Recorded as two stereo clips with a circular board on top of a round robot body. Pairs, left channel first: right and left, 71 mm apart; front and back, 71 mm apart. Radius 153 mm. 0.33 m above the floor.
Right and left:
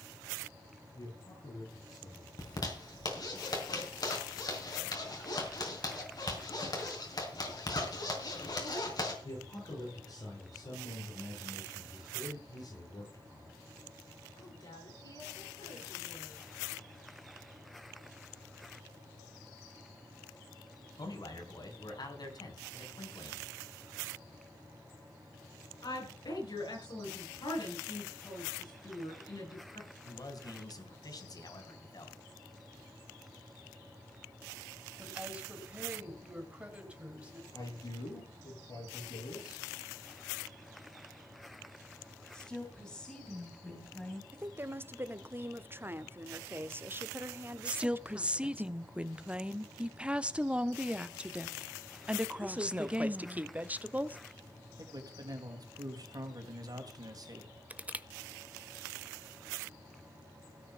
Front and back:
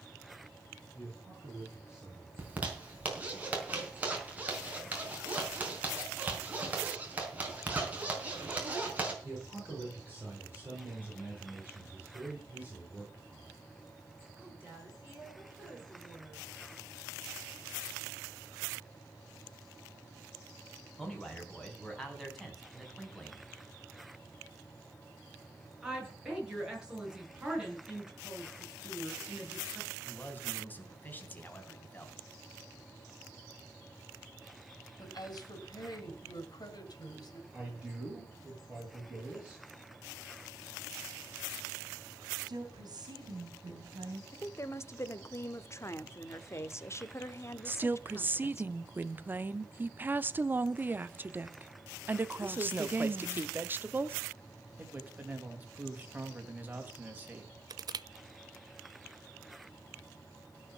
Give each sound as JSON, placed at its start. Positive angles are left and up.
{"t": 0.9, "sound": "a man speaking", "azimuth_deg": -105, "distance_m": 5.5}
{"t": 2.4, "sound": "a zipper", "azimuth_deg": -115, "distance_m": 4.0}
{"t": 9.2, "sound": "a man speaking", "azimuth_deg": -120, "distance_m": 7.0}
{"t": 14.3, "sound": "a woman speaking", "azimuth_deg": -115, "distance_m": 8.5}
{"t": 21.0, "sound": "a man speaking", "azimuth_deg": -90, "distance_m": 4.5}
{"t": 25.8, "sound": "a woman speaking", "azimuth_deg": -100, "distance_m": 7.0}
{"t": 30.0, "sound": "a man speaking", "azimuth_deg": -65, "distance_m": 3.0}
{"t": 35.0, "sound": "a woman speaking", "azimuth_deg": 15, "distance_m": 3.5}
{"t": 37.5, "sound": "a man speaking", "azimuth_deg": -105, "distance_m": 8.0}
{"t": 42.3, "sound": "a woman speaking", "azimuth_deg": -165, "distance_m": 3.0}
{"t": 44.3, "sound": "a woman speaking", "azimuth_deg": 40, "distance_m": 1.3}
{"t": 47.6, "sound": "a woman speaking", "azimuth_deg": 150, "distance_m": 1.0}
{"t": 52.4, "sound": "a woman speaking", "azimuth_deg": 140, "distance_m": 1.1}
{"t": 54.8, "sound": "a man speaking", "azimuth_deg": 110, "distance_m": 3.5}
{"t": 57.7, "sound": "crushing", "azimuth_deg": 160, "distance_m": 0.8}